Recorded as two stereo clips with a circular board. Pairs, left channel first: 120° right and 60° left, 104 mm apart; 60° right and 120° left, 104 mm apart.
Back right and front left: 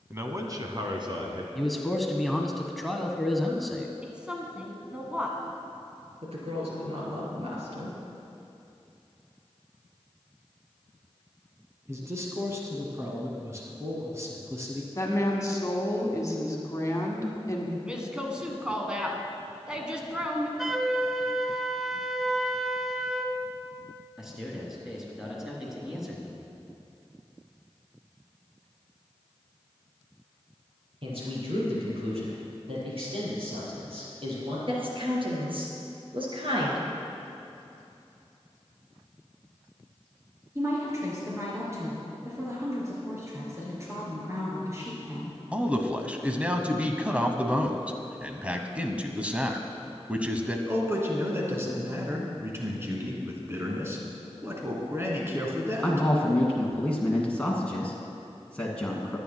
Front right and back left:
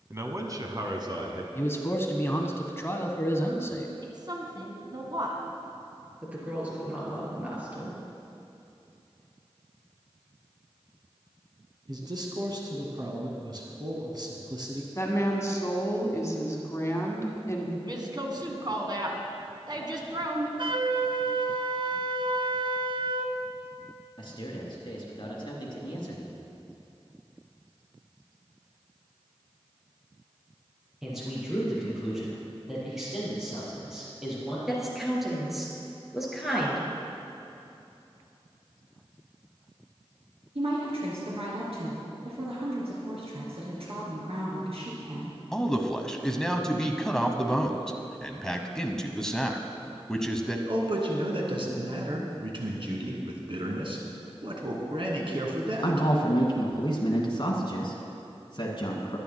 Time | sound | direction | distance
0.1 | a man speaking | 95° left | 1.1 m
1.6 | a man speaking | 30° right | 1.1 m
4.0 | a woman speaking | 135° left | 1.7 m
6.2 | a woman speaking | 45° left | 4.5 m
11.9 | a man speaking | 110° left | 1.5 m
14.9 | a woman speaking | 95° right | 1.8 m
17.8 | a woman speaking | 140° left | 1.8 m
20.6 | a flute | 150° left | 0.8 m
24.2 | a man speaking | 25° right | 3 m
31.0 | a man speaking | 35° left | 5 m
34.7 | a woman speaking | 30° left | 3 m
40.5 | a woman speaking | 120° left | 3.5 m
45.5 | a man speaking | 15° left | 1.0 m
50.7 | a man speaking | 120° left | 2.5 m
55.8 | a man speaking | 45° right | 1.4 m